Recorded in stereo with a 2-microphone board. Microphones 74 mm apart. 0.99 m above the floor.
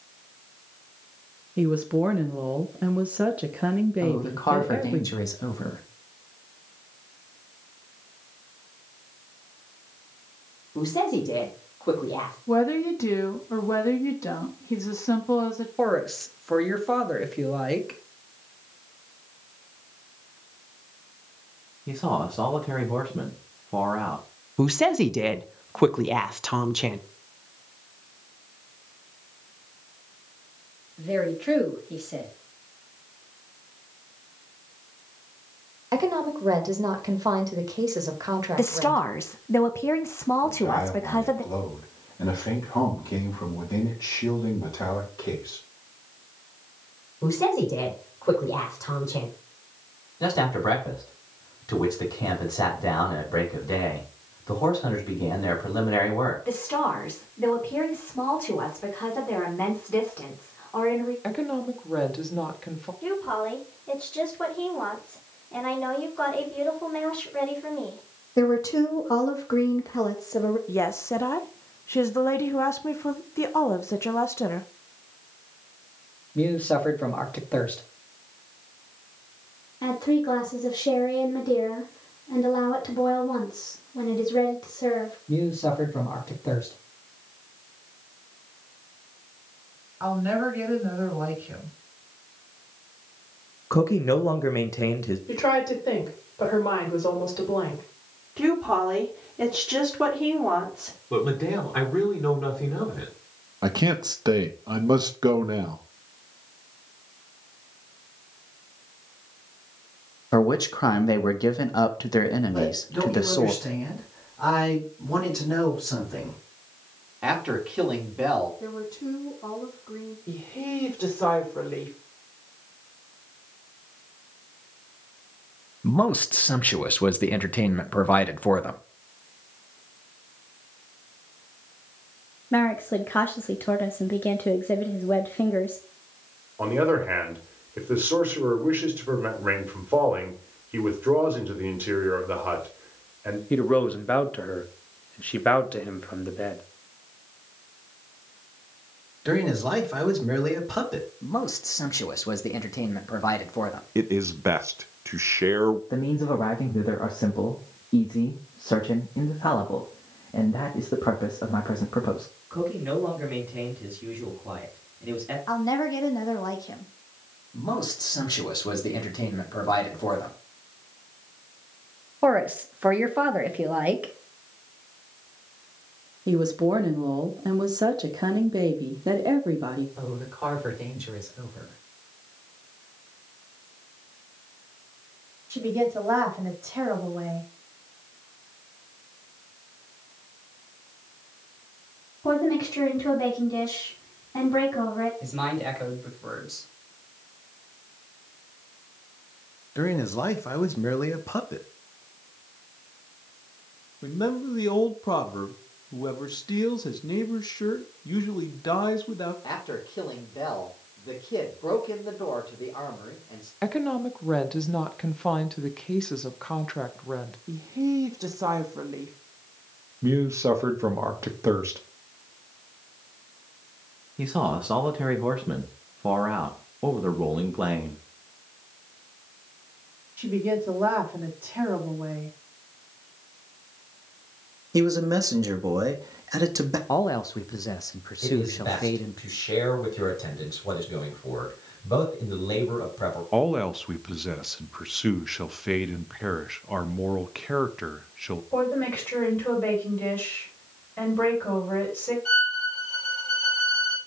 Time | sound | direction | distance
1.6 | a woman speaking | 20° right (ahead or behind) | 0.8 m
4.0 | a woman speaking | 55° left (ahead or behind) | 1.5 m
10.8 | a woman speaking | 65° left (ahead or behind) | 2.5 m
12.5 | a woman speaking | 45° left (ahead or behind) | 1.3 m
15.8 | a woman speaking | centre (ahead or behind) | 1.2 m
21.9 | a man speaking | 5° left (ahead or behind) | 1.0 m
24.6 | a woman speaking | 5° right (ahead or behind) | 0.6 m
31.0 | a woman speaking | 5° right (ahead or behind) | 2 m
35.9 | a woman speaking | 55° right (ahead or behind) | 1.3 m
38.6 | a woman speaking | 40° left (ahead or behind) | 0.9 m
40.4 | a man speaking | 70° left (ahead or behind) | 2.5 m
47.2 | a woman speaking | 45° left (ahead or behind) | 3.5 m
50.2 | a man speaking | 70° left (ahead or behind) | 3 m
56.5 | a woman speaking | 25° left (ahead or behind) | 3.5 m
61.2 | a woman speaking | 5° left (ahead or behind) | 1.4 m
63.0 | a woman speaking | 15° left (ahead or behind) | 3 m
68.4 | a woman speaking | 55° left (ahead or behind) | 1.3 m
70.7 | a woman speaking | 40° left (ahead or behind) | 0.7 m
76.3 | a man speaking | 20° left (ahead or behind) | 1.4 m
79.8 | a woman speaking | 70° left (ahead or behind) | 2 m
85.3 | a man speaking | 45° left (ahead or behind) | 2.5 m
90.0 | a woman speaking | 25° right (ahead or behind) | 3.5 m
93.7 | a man speaking | 45° left (ahead or behind) | 0.8 m
95.3 | a woman speaking | 65° left (ahead or behind) | 3 m
98.4 | a woman speaking | 15° right (ahead or behind) | 3 m
101.1 | a man speaking | 15° left (ahead or behind) | 3.5 m
103.6 | a man speaking | 70° right (ahead or behind) | 0.8 m
110.3 | a man speaking | 65° left (ahead or behind) | 0.8 m
112.5 | a man speaking | 5° left (ahead or behind) | 3.5 m
117.2 | a man speaking | 15° right (ahead or behind) | 2.5 m
118.6 | a woman speaking | 70° left (ahead or behind) | 2.5 m
120.3 | a woman speaking | 25° left (ahead or behind) | 3.5 m
125.8 | a man speaking | 20° left (ahead or behind) | 0.5 m
132.5 | a woman speaking | 30° left (ahead or behind) | 0.7 m
136.6 | a man speaking | 25° right (ahead or behind) | 1.8 m
143.5 | a man speaking | 20° left (ahead or behind) | 0.9 m
149.2 | a man speaking | centre (ahead or behind) | 1.6 m
151.2 | a man speaking | 50° left (ahead or behind) | 0.9 m
153.9 | a man speaking | 40° right (ahead or behind) | 0.6 m
155.9 | a man speaking | 80° left | 0.9 m
162.5 | a man speaking | 25° right (ahead or behind) | 3 m
165.5 | a woman speaking | 55° left (ahead or behind) | 1.2 m
167.5 | a man speaking | 70° left (ahead or behind) | 2.0 m
172.2 | a woman speaking | 20° right (ahead or behind) | 1.1 m
176.3 | a woman speaking | 65° right (ahead or behind) | 1.1 m
180.0 | a woman speaking | 15° right (ahead or behind) | 3.5 m
185.5 | a woman speaking | 40° right (ahead or behind) | 2 m
192.2 | a woman speaking | 60° left (ahead or behind) | 3 m
195.2 | a man speaking | 5° right (ahead or behind) | 3.5 m
199.8 | a man speaking | 40° left (ahead or behind) | 0.7 m
204.0 | a man speaking | 70° left (ahead or behind) | 1.0 m
209.4 | a man speaking | 80° left | 2.5 m
213.6 | a woman speaking | 10° left (ahead or behind) | 0.7 m
217.5 | a woman speaking | 50° right (ahead or behind) | 1.0 m
220.0 | a man speaking | 40° right (ahead or behind) | 1.0 m
224.2 | a man speaking | 15° right (ahead or behind) | 0.9 m
230.2 | a woman speaking | 25° right (ahead or behind) | 1.7 m
234.7 | a man speaking | 55° right (ahead or behind) | 0.9 m
236.9 | a man speaking | 55° left (ahead or behind) | 0.6 m
238.2 | a man speaking | 65° left (ahead or behind) | 3 m
243.3 | a man speaking | 5° right (ahead or behind) | 0.6 m
248.5 | a woman speaking | 25° left (ahead or behind) | 4 m
252.2 | a violin | 20° left (ahead or behind) | 4 m